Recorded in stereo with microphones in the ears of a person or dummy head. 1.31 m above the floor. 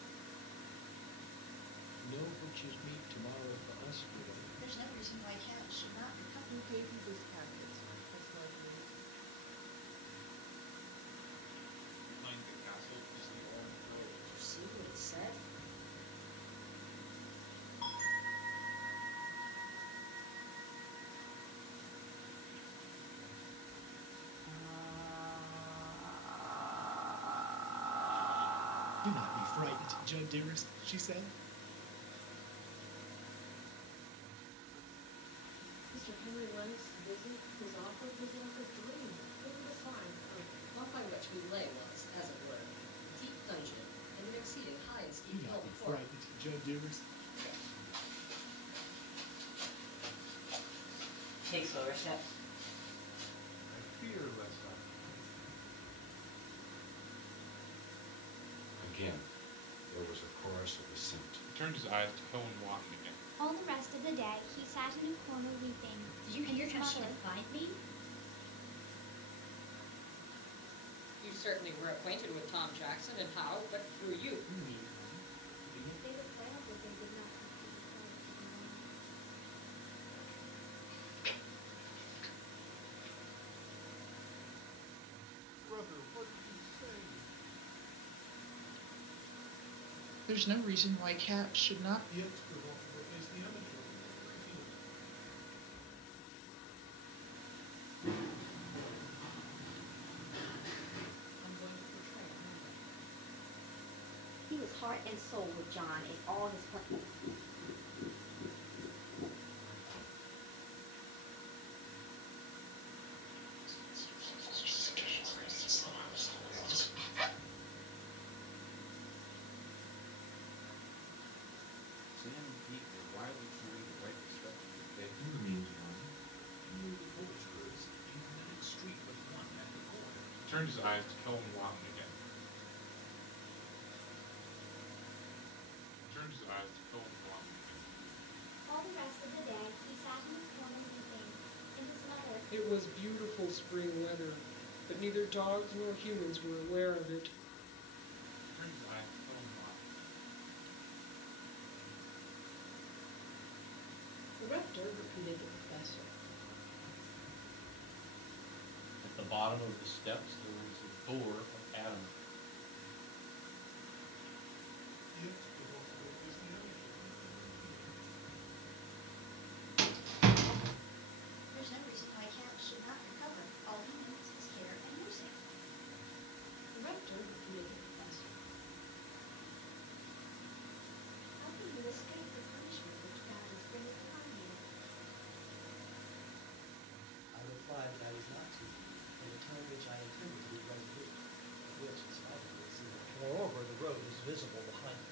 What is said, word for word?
Know which is meet tomorrow for us, widow. There's no reason why Cat should not be. Who gave you this casket, sir? Has light moved? Behind the castle is the orange road. Did you see what it said? Do not be frightened, Joe dearest, she said. Mister Henry Lennox visit, his offer was like a dream. It was fine. One by which we lay was, as it were, a deep dungeon and an exceeding high and steep hill before. Do not be frightened, Joe dearest. Take slower steps. I fear lest I... Again, there was a chorus of assent. He turned his eyes to Helen Wotton again. All the rest of the day, he sat in a corner weeping. Did you hear how she defied me? You certainly were acquainted with Tom Jackson and how, but through you. In the meantime, to begin. They declared that they did not conceive Claire to be mine. Brother, what are you saying? There's no reason why Cat should not. The expert ought to replace the amateur in every field. I'm going to portray it Monday. He was heart and soul with John in all his plans. Sam and Pete were wildly trying to wipe the sweat from their faces. In the meantime, you know the poulterers in the next street but one at the corner. He turned his eyes to Helen Wotton again. He turned his eyes to Helen Wotton again. All the rest of the day, he sat in a corner weeping, and his mother... It was beautiful spring weather, but neither dogs nor humans were aware of it. He turned his eyes to Helen Wotton again. The rector repeated the professor. At the bottom of the steps, there was a door of adamant. The expert ought to replace the amateur in every field. There's no reason why Cat should not recover. All he needs is care and nursing. The rector repeated the professor. How can you escape the punishment which God is bringing upon you? I replied that I was not too weak, in a tone which I intended to be resolute, but which, in spite of me, seemed... Moreover, the road is visible behind me.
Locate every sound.
2.0 s a man speaking: 55° left (ahead or behind), 0.6 m
4.6 s a woman speaking: 60° left (ahead or behind), 1.4 m
6.5 s a woman speaking: 75° right (ahead or behind), 0.5 m
12.1 s a man speaking: 60° left (ahead or behind), 1.5 m
14.2 s a man speaking: 65° right (ahead or behind), 0.9 m
17.8 s a bell: 50° left (ahead or behind), 1.1 m
24.4 s frying: 10° right (ahead or behind), 1.0 m
29.0 s a man speaking: 65° right (ahead or behind), 0.5 m
35.9 s a woman speaking: 85° left, 2.5 m
40.7 s a man speaking: 80° left, 1.8 m
45.3 s a man speaking: 35° left (ahead or behind), 0.5 m
47.4 s footsteps: 40° right (ahead or behind), 1.7 m; by 53.3 s 50° left (ahead or behind), 2.5 m
53.7 s a man speaking: 55° left (ahead or behind), 0.5 m
58.8 s a man speaking: 80° left, 2.5 m
61.5 s a man speaking: 35° right (ahead or behind), 0.7 m
63.4 s a woman speaking: 80° right, 0.7 m
66.3 s a woman speaking: 40° left (ahead or behind), 1.2 m
71.2 s a woman speaking: 30° left (ahead or behind), 0.9 m
74.5 s a man speaking: 85° left, 3 m
76.0 s a woman speaking: 80° left, 2 m
80.9 s chewing: 60° left (ahead or behind), 2.5 m
85.7 s a man speaking: 15° right (ahead or behind), 0.6 m
90.3 s a woman speaking: 70° right (ahead or behind), 0.6 m
92.1 s a man speaking: 80° left, 3 m
98.0 s running footsteps: 10° left (ahead or behind), 1.4 m; by 101.1 s 70° left (ahead or behind), 3.5 m
101.4 s a woman speaking: 80° left, 3 m
104.5 s a woman speaking: 15° right (ahead or behind), 0.6 m
106.9 s tapping: 70° left (ahead or behind), 2.5 m
109.9 s a gunshot: 80° left, 0.8 m
113.7 s whispering: 35° left (ahead or behind), 1.0 m
117.0 s a zipper: centre (ahead or behind), 1.0 m
122.2 s a man speaking: 10° left (ahead or behind), 0.6 m
125.2 s a man speaking: 75° left (ahead or behind), 3 m
126.7 s a man speaking: 70° left (ahead or behind), 1.8 m
130.4 s a man speaking: 80° left, 1.6 m
136.0 s a man speaking: 75° left (ahead or behind), 1.8 m
138.7 s a woman speaking: 60° left (ahead or behind), 1.5 m
142.5 s a woman speaking: 35° left (ahead or behind), 0.8 m
148.5 s a man speaking: 85° left, 2.5 m
154.4 s a woman speaking: 55° left (ahead or behind), 1.3 m
159.0 s a man speaking: 30° left (ahead or behind), 0.9 m
165.1 s a man speaking: 70° left (ahead or behind), 1.6 m
169.8 s a rattle: 75° right (ahead or behind), 0.5 m
171.5 s a woman speaking: 75° left (ahead or behind), 2 m
176.7 s a woman speaking: 80° left, 1.9 m
181.4 s a woman speaking: 60° left (ahead or behind), 1.3 m
187.3 s a man speaking: 50° right (ahead or behind), 1.2 m
193.1 s a man speaking: 20° right (ahead or behind), 0.8 m